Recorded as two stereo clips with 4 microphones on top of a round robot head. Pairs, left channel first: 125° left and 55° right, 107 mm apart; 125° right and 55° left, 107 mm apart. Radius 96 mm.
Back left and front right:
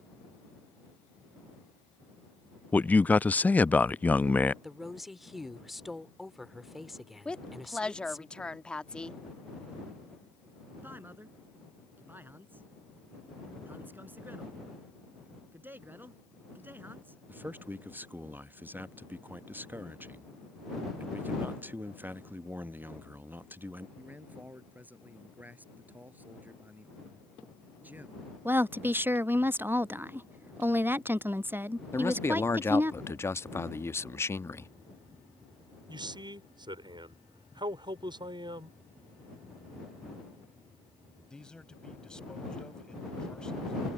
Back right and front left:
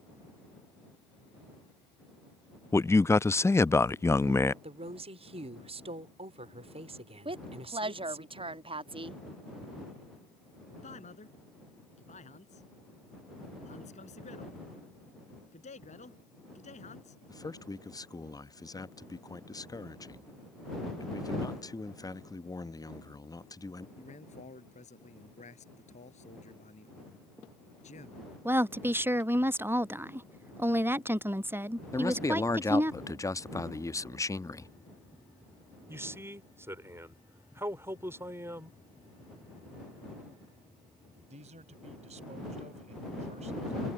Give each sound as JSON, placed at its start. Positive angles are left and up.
{"t": 2.7, "sound": "a man speaking", "azimuth_deg": -170}
{"t": 4.6, "sound": "a woman speaking", "azimuth_deg": 30}
{"t": 7.2, "sound": "a woman speaking", "azimuth_deg": 45}
{"t": 10.8, "sound": "a man speaking", "azimuth_deg": -130}
{"t": 17.3, "sound": "a man speaking", "azimuth_deg": -115}
{"t": 24.0, "sound": "a man speaking", "azimuth_deg": -130}
{"t": 28.4, "sound": "a woman speaking", "azimuth_deg": 0}
{"t": 31.9, "sound": "a man speaking", "azimuth_deg": -175}
{"t": 35.9, "sound": "a man speaking", "azimuth_deg": -10}
{"t": 41.3, "sound": "a man speaking", "azimuth_deg": 40}